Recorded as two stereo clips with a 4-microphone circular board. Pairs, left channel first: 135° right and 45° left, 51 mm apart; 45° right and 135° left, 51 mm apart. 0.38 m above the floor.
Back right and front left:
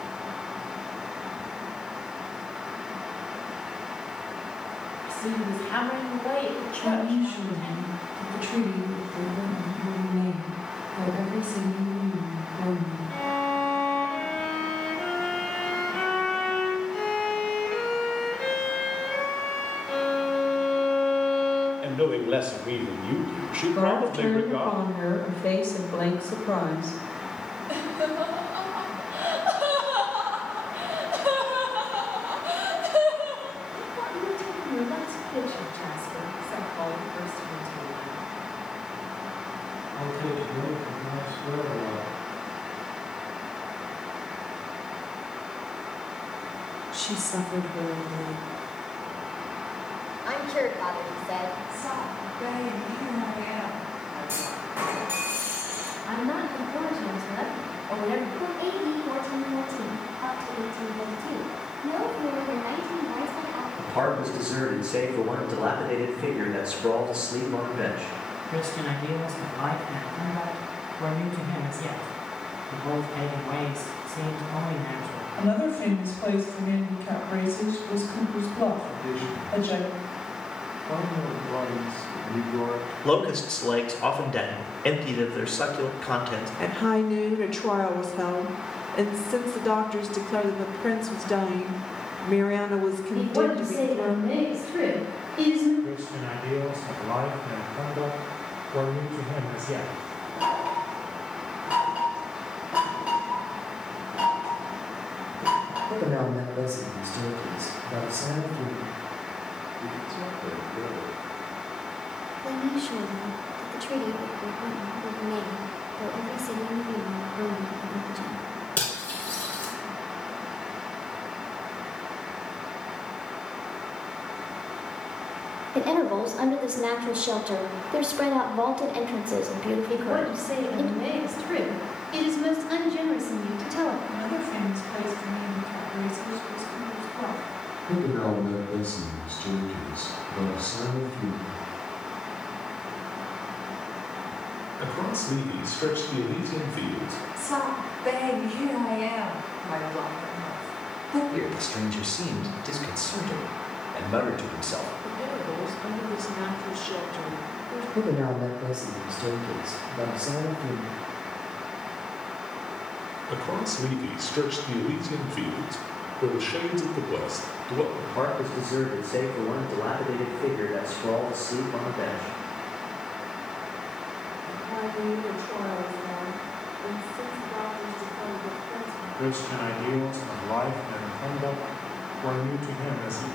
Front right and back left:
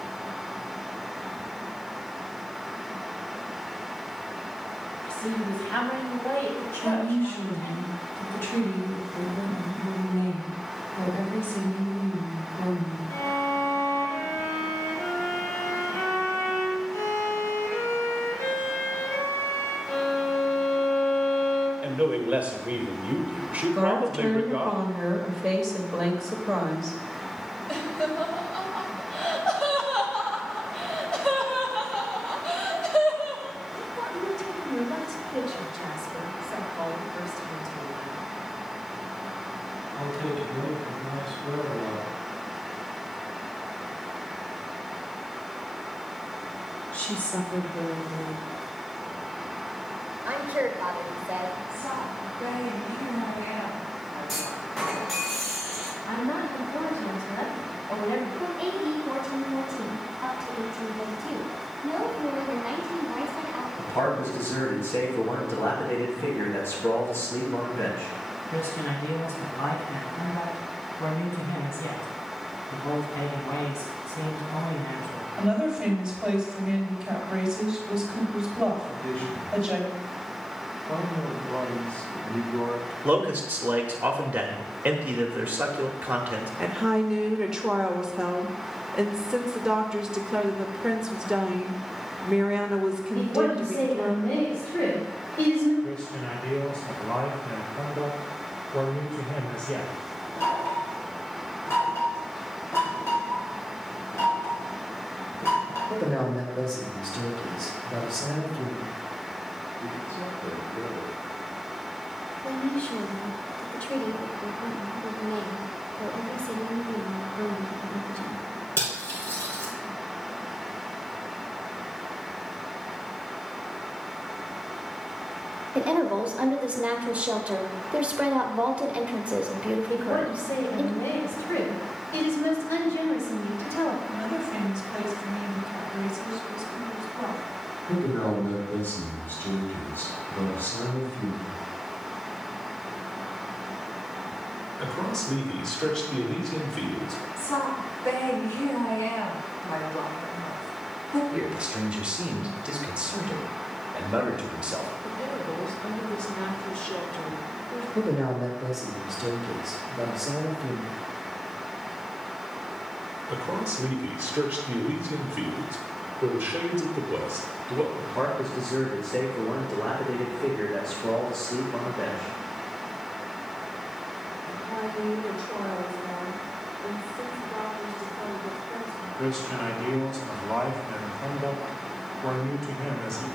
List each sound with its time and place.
5.0 s a woman speaking: 110° right, 2 m; by 7.8 s 65° right, 2.5 m
6.8 s a woman speaking: 10° right, 3.5 m
13.1 s a violin: 65° right, 1.2 m
19.9 s a violin: 65° right, 1.2 m
21.8 s a man speaking: 95° left, 1.1 m
23.7 s a woman speaking: 140° right, 1.3 m
27.7 s laughter: 30° left, 2 m
33.7 s a woman speaking: 140° right, 1.9 m
39.9 s a man speaking: 135° right, 2.5 m
46.9 s a woman speaking: 50° right, 1.4 m
50.2 s a woman speaking: 155° left, 1.1 m
51.7 s a woman speaking: 30° right, 4 m
54.3 s a clunk: 40° left, 2.5 m
56.1 s a woman speaking: 40° right, 3 m
58.4 s a woman speaking: 60° left, 2.5 m
63.8 s a man speaking: 20° right, 2.5 m
68.5 s a man speaking: 65° right, 3 m
75.4 s a woman speaking: 145° right, 2.5 m
78.9 s a man speaking: 95° right, 1.8 m
83.0 s a man speaking: 170° left, 1.0 m
86.6 s a woman speaking: 165° left, 0.8 m
93.2 s a woman speaking: 20° right, 3 m
95.8 s a man speaking: 15° left, 1.1 m
100.4 s knocking: 20° right, 3.5 m
105.9 s a man speaking: 40° left, 3 m
109.8 s a man speaking: 45° right, 3.5 m
112.4 s a woman speaking: 45° right, 1.0 m
118.8 s cutlery clinking: 85° right, 2.5 m
125.8 s a woman speaking: 90° left, 0.9 m
129.9 s a woman speaking: 35° right, 2 m
134.1 s a woman speaking: 145° right, 1.9 m
137.9 s a man speaking: 85° right, 3.5 m
144.8 s a man speaking: 125° right, 2.5 m
147.4 s a woman speaking: 40° right, 3 m
151.3 s a man speaking: 175° left, 1.5 m
155.0 s a woman speaking: 80° right, 1.4 m
157.9 s a man speaking: 60° left, 1.1 m
163.3 s a man speaking: 145° left, 1.1 m
168.0 s a man speaking: 120° right, 1.7 m
174.4 s a woman speaking: 30° left, 4 m
179.2 s a man speaking: 125° right, 2 m